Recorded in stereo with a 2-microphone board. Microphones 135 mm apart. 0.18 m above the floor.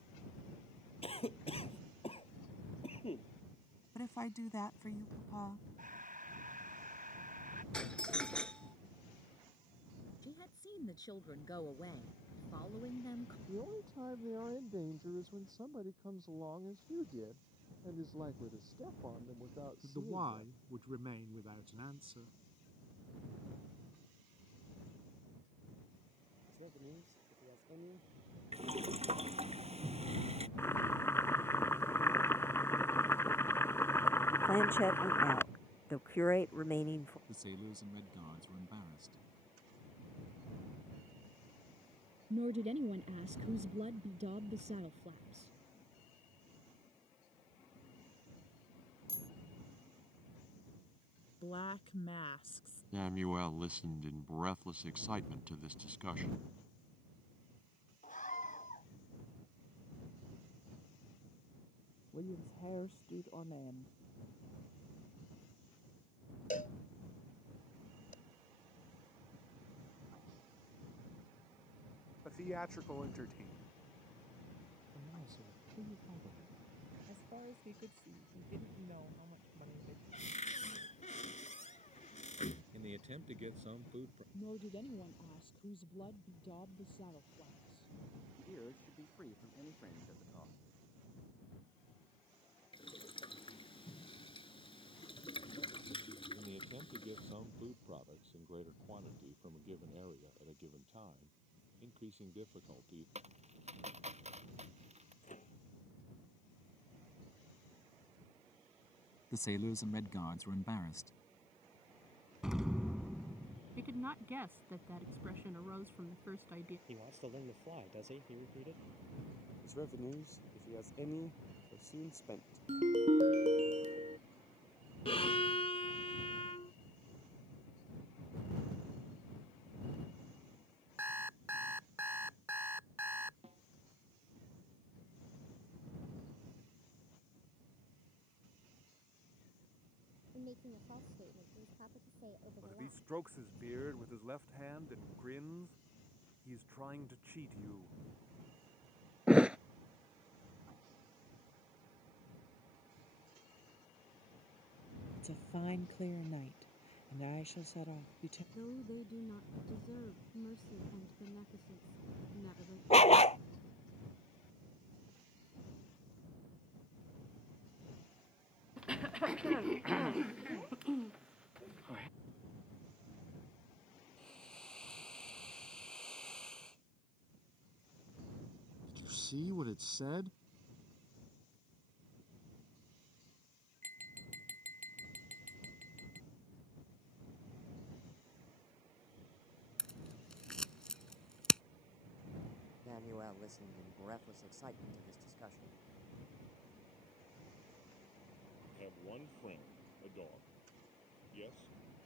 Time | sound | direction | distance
1.0 | a cough | 45° left (ahead or behind) | ?
4.0 | a woman speaking | 25° left (ahead or behind) | ?
5.8 | breathing | 75° right (ahead or behind) | ?
7.7 | a doorbell | 5° left (ahead or behind) | ?
10.2 | a woman speaking | 30° left (ahead or behind) | ?
13.5 | a man speaking | 30° right (ahead or behind) | ?
19.8 | a man speaking | 45° right (ahead or behind) | ?
26.5 | a man speaking | 60° right (ahead or behind) | ?
28.5 | boiling | 50° right (ahead or behind) | ?
30.6 | boiling | 20° left (ahead or behind) | ?
34.4 | a woman speaking | 15° left (ahead or behind) | ?
37.3 | a man speaking | 30° right (ahead or behind) | ?
42.3 | a woman speaking | 55° right (ahead or behind) | ?
49.1 | a bicycle bell | 45° right (ahead or behind) | ?
51.4 | a woman speaking | 45° left (ahead or behind) | ?
52.9 | a man speaking | 10° right (ahead or behind) | ?
58.0 | a scream | 70° left (ahead or behind) | ?
62.1 | a woman speaking | 50° left (ahead or behind) | ?
66.5 | a cowbell | 75° left (ahead or behind) | ?
72.2 | a man speaking | 5° left (ahead or behind) | ?
74.9 | a man speaking | 25° right (ahead or behind) | ?
77.1 | a woman speaking | 75° right (ahead or behind) | ?
80.1 | a cupboard door | 60° left (ahead or behind) | ?
82.7 | a man speaking | 60° right (ahead or behind) | ?
84.3 | a woman speaking | 40° left (ahead or behind) | ?
88.4 | a man speaking | 15° left (ahead or behind) | ?
92.7 | boiling | 40° left (ahead or behind) | ?
96.3 | a man speaking | 55° right (ahead or behind) | ?
103.2 | a dropped coin | 55° right (ahead or behind) | ?
105.2 | a microwave | 65° left (ahead or behind) | ?
109.3 | a man speaking | 25° left (ahead or behind) | ?
112.4 | an explosion | 5° right (ahead or behind) | ?
113.8 | a woman speaking | 15° right (ahead or behind) | ?
116.9 | a man speaking | 55° right (ahead or behind) | ?
119.6 | a man speaking | 20° left (ahead or behind) | ?
122.7 | a ringtone | 55° right (ahead or behind) | ?
125.0 | a violin | 45° left (ahead or behind) | ?
131.0 | an alarm clock | 15° right (ahead or behind) | ?
133.4 | a snare drum | 50° right (ahead or behind) | ?
140.3 | a woman speaking | 80° right | ?
142.6 | a man speaking | 15° right (ahead or behind) | ?
149.3 | a thud | 10° right (ahead or behind) | ?
155.2 | a woman speaking | 50° left (ahead or behind) | ?
158.5 | a woman speaking | 35° left (ahead or behind) | ?
162.9 | a dog barking | 50° left (ahead or behind) | ?
168.8 | throat clearing | 5° right (ahead or behind) | ?
174.2 | a hiss | 5° left (ahead or behind) | ?
178.9 | a man speaking | 35° right (ahead or behind) | ?
183.8 | tapping | 70° right (ahead or behind) | ?
189.8 | scissors | 5° left (ahead or behind) | ?
192.8 | a man speaking | 25° right (ahead or behind) | ?
198.7 | a man speaking | 60° left (ahead or behind) | ?